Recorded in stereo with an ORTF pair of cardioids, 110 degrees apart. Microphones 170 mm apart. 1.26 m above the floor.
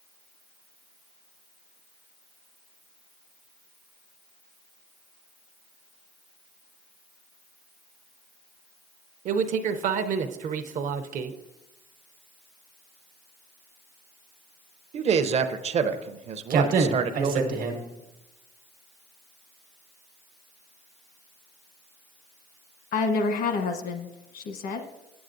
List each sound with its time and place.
9.2 s a man speaking: 55° right, 0.6 m
14.9 s a man speaking: 45° right, 0.6 m
16.5 s a man speaking: 65° right, 1.0 m
22.9 s a woman speaking: 65° left, 0.9 m